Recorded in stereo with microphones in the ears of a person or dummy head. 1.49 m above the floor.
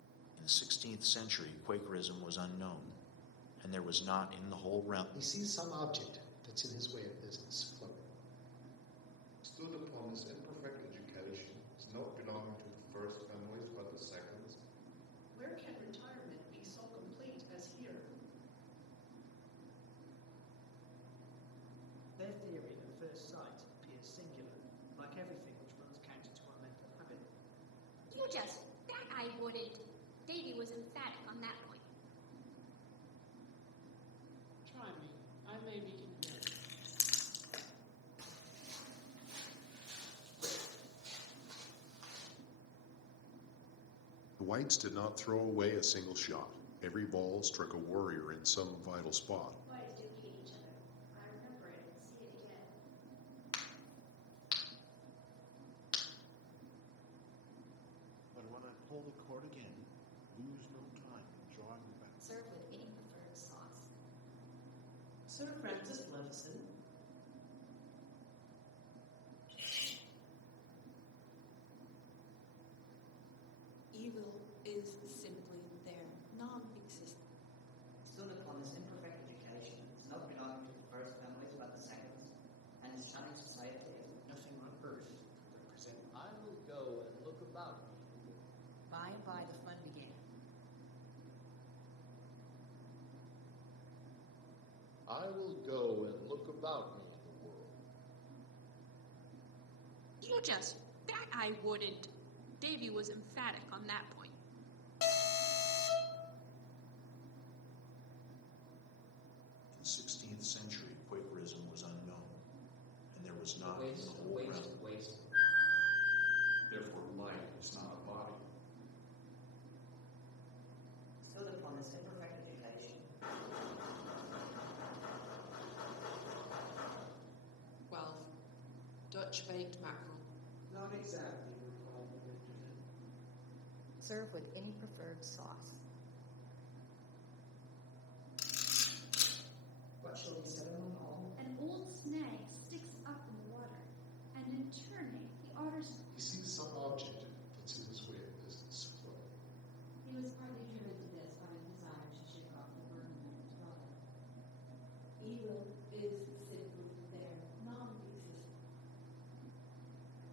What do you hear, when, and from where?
0.4 s a man speaking: 60° left (ahead or behind), 0.8 m
5.1 s a man speaking: 25° right (ahead or behind), 1.4 m
9.4 s a man speaking: 50° right (ahead or behind), 2 m
15.3 s a woman speaking: 75° right (ahead or behind), 3.5 m
22.2 s a man speaking: 80° right, 1.9 m
28.1 s a woman speaking: 50° right (ahead or behind), 0.9 m
34.6 s a woman speaking: 25° right (ahead or behind), 1.4 m
36.2 s crushing: 10° left (ahead or behind), 1.2 m
38.2 s footsteps: 40° right (ahead or behind), 1.9 m; by 42.3 s 65° right (ahead or behind), 4 m
44.4 s a man speaking: 70° left (ahead or behind), 0.5 m
49.7 s a woman speaking: 80° right, 3.5 m
53.5 s a crack: 25° left (ahead or behind), 1.5 m
58.4 s a man speaking: 40° right (ahead or behind), 0.6 m
62.2 s a woman speaking: 75° right (ahead or behind), 1.9 m
65.3 s a woman speaking: 65° right (ahead or behind), 3 m
69.5 s cutlery clinking: 40° right (ahead or behind), 3 m
73.9 s a woman speaking: 80° left, 1.4 m
78.0 s a man speaking: 55° right (ahead or behind), 3.5 m
84.2 s a man speaking: 80° right, 1.6 m
86.1 s a man speaking: centre (ahead or behind), 1.2 m
88.9 s a woman speaking: 60° right (ahead or behind), 0.7 m
95.1 s a man speaking: 25° right (ahead or behind), 0.8 m
100.2 s a woman speaking: 65° right (ahead or behind), 0.5 m
105.0 s an alarm: 55° left (ahead or behind), 1.7 m
109.7 s a man speaking: 55° left (ahead or behind), 1.7 m
113.6 s a man speaking: 70° right (ahead or behind), 6 m
115.3 s a flute: 15° left (ahead or behind), 5 m
116.7 s a man speaking: 55° right (ahead or behind), 2 m
121.2 s a man speaking: 40° right (ahead or behind), 6 m
123.2 s knocking: 50° left (ahead or behind), 3 m
127.9 s a woman speaking: 80° left, 1.6 m
130.7 s a woman speaking: 55° right (ahead or behind), 2.5 m
134.0 s a woman speaking: 15° right (ahead or behind), 0.7 m
138.4 s a camera shutter: 80° left, 4 m
140.0 s a woman speaking: 55° right (ahead or behind), 5 m
141.4 s a woman speaking: 55° right (ahead or behind), 0.8 m
146.1 s a man speaking: 70° right (ahead or behind), 4 m
150.0 s a woman speaking: 50° right (ahead or behind), 2 m
155.2 s a woman speaking: 15° right (ahead or behind), 4 m